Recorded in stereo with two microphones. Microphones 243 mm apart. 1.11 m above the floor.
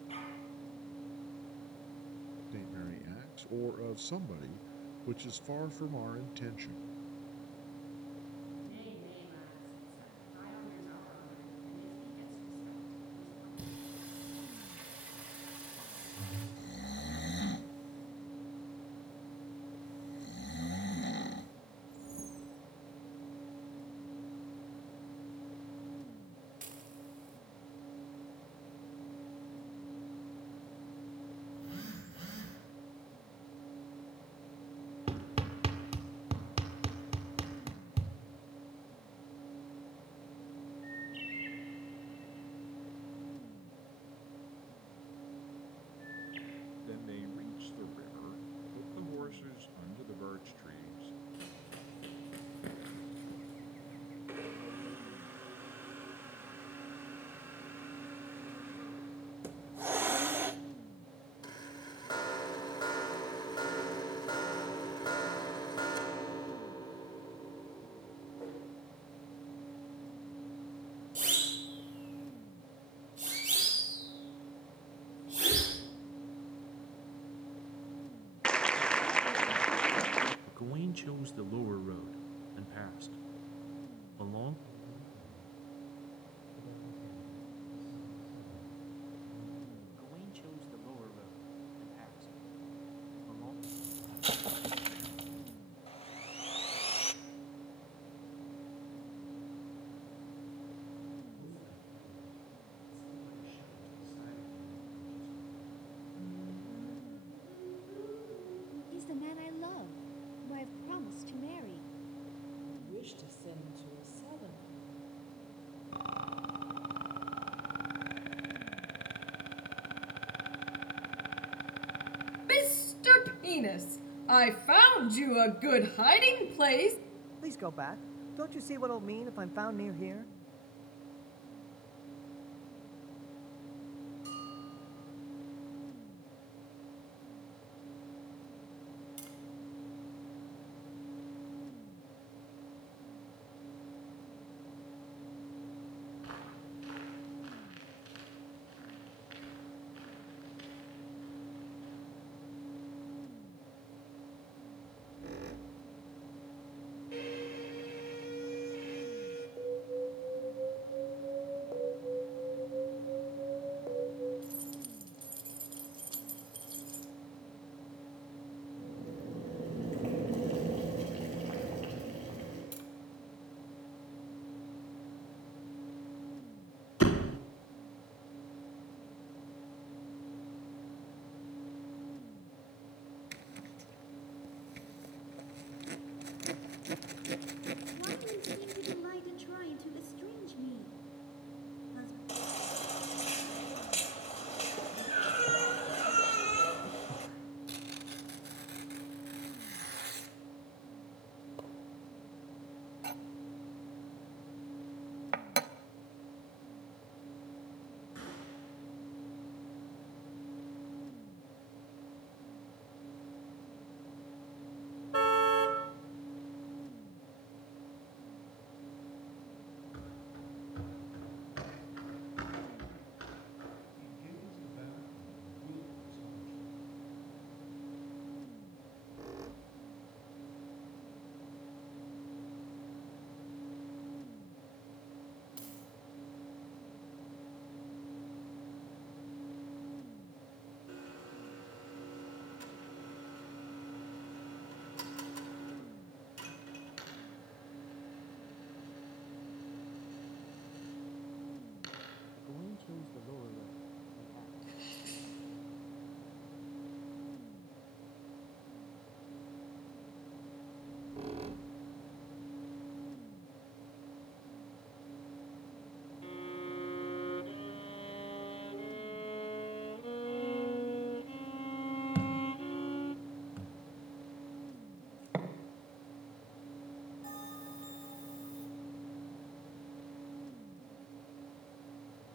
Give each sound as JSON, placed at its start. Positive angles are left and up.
{"t": 0.1, "sound": "a dog barking", "side_deg": 25, "distance_m": 4.0}
{"t": 2.5, "sound": "a man speaking", "side_deg": -50, "distance_m": 0.5}
{"t": 8.6, "sound": "a woman speaking", "side_deg": -50, "distance_m": 6.5}
{"t": 13.6, "sound": "singing", "side_deg": -5, "distance_m": 8.5}
{"t": 16.6, "sound": "snoring", "side_deg": 50, "distance_m": 0.6}
{"t": 21.9, "sound": "a whoosh", "side_deg": -65, "distance_m": 1.9}
{"t": 26.6, "sound": "dishes clattering", "side_deg": -35, "distance_m": 1.8}
{"t": 31.5, "sound": "a phone buzzing", "side_deg": 25, "distance_m": 8.0}
{"t": 35.1, "sound": "hammering", "side_deg": -25, "distance_m": 2.0}
{"t": 40.8, "sound": "a bird", "side_deg": 80, "distance_m": 4.5}
{"t": 46.8, "sound": "a man speaking", "side_deg": -60, "distance_m": 1.2}
{"t": 51.3, "sound": "running footsteps", "side_deg": 65, "distance_m": 4.5}
{"t": 54.3, "sound": "a blender", "side_deg": -10, "distance_m": 3.0}
{"t": 59.4, "sound": "a hiss", "side_deg": -10, "distance_m": 0.8}
{"t": 61.4, "sound": "a chime", "side_deg": 15, "distance_m": 2.5}
{"t": 68.4, "sound": "a whoosh", "side_deg": 10, "distance_m": 10.0}
{"t": 71.2, "sound": "a siren", "side_deg": -35, "distance_m": 7.0}
{"t": 78.4, "sound": "a clap", "side_deg": 5, "distance_m": 0.5}
{"t": 80.5, "sound": "a man speaking", "side_deg": -70, "distance_m": 0.9}
{"t": 84.7, "sound": "a man speaking", "side_deg": -70, "distance_m": 5.5}
{"t": 89.9, "sound": "a man speaking", "side_deg": -5, "distance_m": 2.0}
{"t": 93.6, "sound": "an explosion", "side_deg": -25, "distance_m": 1.0}
{"t": 95.9, "sound": "sawing", "side_deg": 25, "distance_m": 0.9}
{"t": 101.4, "sound": "a man speaking", "side_deg": -65, "distance_m": 9.0}
{"t": 106.2, "sound": "singing", "side_deg": 15, "distance_m": 7.5}
{"t": 108.9, "sound": "a woman speaking", "side_deg": 30, "distance_m": 0.5}
{"t": 112.7, "sound": "a woman speaking", "side_deg": -25, "distance_m": 3.5}
{"t": 115.9, "sound": "a rattle", "side_deg": 55, "distance_m": 1.6}
{"t": 122.5, "sound": "a shout", "side_deg": 35, "distance_m": 0.7}
{"t": 127.4, "sound": "a man speaking", "side_deg": -10, "distance_m": 0.6}
{"t": 134.2, "sound": "a bell", "side_deg": -50, "distance_m": 6.5}
{"t": 139.2, "sound": "tapping", "side_deg": -70, "distance_m": 3.5}
{"t": 146.2, "sound": "footsteps", "side_deg": -80, "distance_m": 8.5}
{"t": 154.8, "sound": "a squeak", "side_deg": -45, "distance_m": 1.1}
{"t": 157.1, "sound": "a violin", "side_deg": 40, "distance_m": 3.0}
{"t": 159.6, "sound": "an alarm", "side_deg": -15, "distance_m": 5.0}
{"t": 164.4, "sound": "keys jangling", "side_deg": -20, "distance_m": 1.3}
{"t": 168.8, "sound": "boiling", "side_deg": -30, "distance_m": 8.0}
{"t": 172.7, "sound": "tapping", "side_deg": 85, "distance_m": 2.0}
{"t": 177.0, "sound": "a door slam", "side_deg": 70, "distance_m": 1.1}
{"t": 183.3, "sound": "a zipper", "side_deg": -45, "distance_m": 0.8}
{"t": 188.0, "sound": "a woman speaking", "side_deg": 70, "distance_m": 2.5}
{"t": 192.3, "sound": "a baby crying", "side_deg": 25, "distance_m": 2.0}
{"t": 197.7, "sound": "tearing paper", "side_deg": -45, "distance_m": 1.5}
{"t": 201.6, "sound": "a splash", "side_deg": -25, "distance_m": 3.0}
{"t": 203.0, "sound": "cutlery clinking", "side_deg": -45, "distance_m": 0.7}
{"t": 208.2, "sound": "a gunshot", "side_deg": 75, "distance_m": 7.0}
{"t": 215.1, "sound": "a car horn", "side_deg": 75, "distance_m": 2.5}
{"t": 219.9, "sound": "running footsteps", "side_deg": 55, "distance_m": 6.0}
{"t": 224.0, "sound": "a man speaking", "side_deg": -40, "distance_m": 6.5}
{"t": 228.8, "sound": "a squeak", "side_deg": -15, "distance_m": 0.8}
{"t": 235.6, "sound": "a dropped coin", "side_deg": -20, "distance_m": 8.5}
{"t": 240.9, "sound": "a blender", "side_deg": -90, "distance_m": 3.5}
{"t": 247.0, "sound": "a dropped coin", "side_deg": 80, "distance_m": 6.0}
{"t": 252.4, "sound": "a man speaking", "side_deg": 20, "distance_m": 1.0}
{"t": 254.6, "sound": "a sneeze", "side_deg": 35, "distance_m": 8.5}
{"t": 260.8, "sound": "a squeak", "side_deg": -25, "distance_m": 0.7}
{"t": 266.2, "sound": "a violin", "side_deg": 25, "distance_m": 0.5}
{"t": 272.1, "sound": "a thud", "side_deg": -10, "distance_m": 2.0}
{"t": 277.2, "sound": "a bell", "side_deg": 35, "distance_m": 7.0}